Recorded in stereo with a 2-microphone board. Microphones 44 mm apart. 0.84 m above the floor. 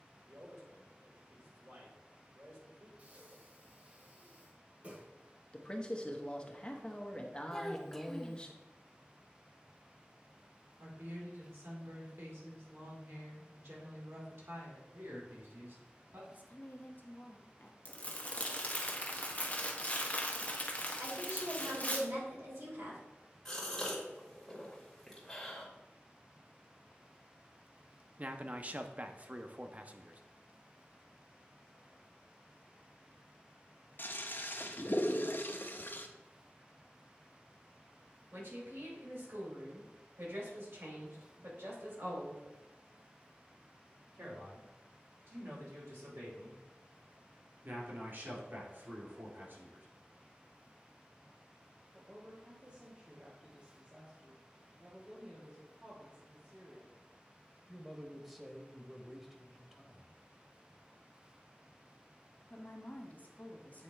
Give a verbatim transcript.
The oldest one is white. Where's the prince? The princess has lost a half hour and I am going in. Our bearded and sunburned faces, long hair, generally rough attire. Here, beasties. What's coming in tomorrow? I think she has not a good method as you have. Knapp and I shoved back three or four passengers. When she appeared in the schoolroom, her dress was changed, but just as old. Caroline, do you know that you have disobeyed me? Knapp and I shoved back three or four passengers. For over half a century after this disaster, Babylonia was a province in Syria. Your mother would say you were wasting your time. But my mind is full of this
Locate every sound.
0.3 s a man speaking: 65° right (ahead or behind), 2.5 m
3.0 s breathing: 35° right (ahead or behind), 1.2 m
5.5 s a man speaking: 20° left (ahead or behind), 1.0 m
7.5 s a child speaking: 5° left (ahead or behind), 0.5 m
10.8 s a woman speaking: 70° right (ahead or behind), 2 m
14.9 s a man speaking: 60° right (ahead or behind), 2.5 m
16.3 s a woman speaking: 45° left (ahead or behind), 1.0 m
17.9 s crumpling: 35° left (ahead or behind), 0.9 m
21.0 s a woman speaking: 80° right, 2.5 m
23.4 s a gasp: 10° left (ahead or behind), 2 m
28.2 s a man speaking: 35° right (ahead or behind), 0.5 m
34.0 s a toilet flushing: 50° left (ahead or behind), 0.6 m
38.3 s a woman speaking: 70° right (ahead or behind), 3 m
44.1 s a man speaking: 75° right (ahead or behind), 2.5 m
47.6 s a man speaking: 50° right (ahead or behind), 2.5 m
51.9 s a woman speaking: 30° right (ahead or behind), 1.3 m
57.7 s a man speaking: 5° right (ahead or behind), 0.7 m
62.5 s a woman speaking: 40° left (ahead or behind), 1.0 m